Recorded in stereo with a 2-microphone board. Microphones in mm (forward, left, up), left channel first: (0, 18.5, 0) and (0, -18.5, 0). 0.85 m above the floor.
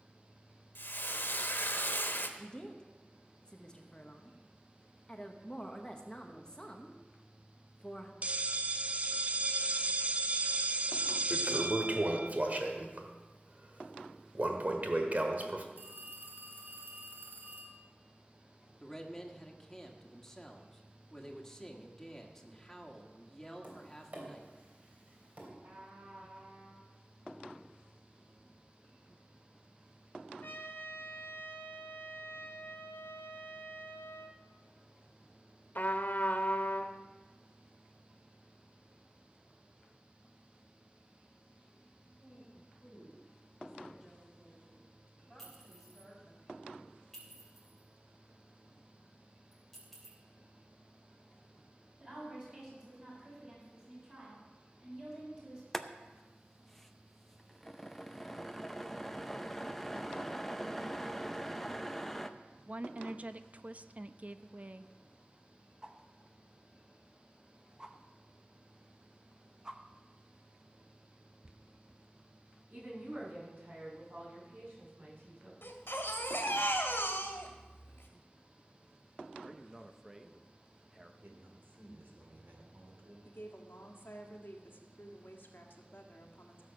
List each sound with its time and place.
0.8 s frying: 65° left (ahead or behind), 1.0 m
2.4 s a woman speaking: 20° left (ahead or behind), 1.1 m
8.2 s a bell: 35° right (ahead or behind), 0.7 m
11.3 s a toilet flushing: 45° right (ahead or behind), 1.3 m
15.8 s a phone ringing: 60° right (ahead or behind), 1.7 m
18.8 s a man speaking: 15° left (ahead or behind), 1.6 m
23.6 s tapping: 40° right (ahead or behind), 3.5 m
25.6 s a trumpet: 55° right (ahead or behind), 3.5 m
30.4 s a trumpet: 75° left (ahead or behind), 1.6 m
35.8 s a trumpet: 50° left (ahead or behind), 0.8 m
42.2 s a woman speaking: 5° right (ahead or behind), 4.5 m
45.4 s a clink: centre (ahead or behind), 3.5 m
52.0 s a woman speaking: 30° right (ahead or behind), 6.5 m
55.7 s boiling: 5° left (ahead or behind), 0.6 m
62.7 s a woman speaking: 40° right (ahead or behind), 0.5 m
65.8 s a whoosh: 20° right (ahead or behind), 0.9 m
72.7 s a woman speaking: 60° right (ahead or behind), 6.5 m
75.6 s a baby crying: 80° left, 1.9 m
79.4 s a man speaking: 10° right (ahead or behind), 0.7 m
81.2 s a man speaking: 70° right (ahead or behind), 2.5 m
83.2 s a woman speaking: 75° left (ahead or behind), 1.6 m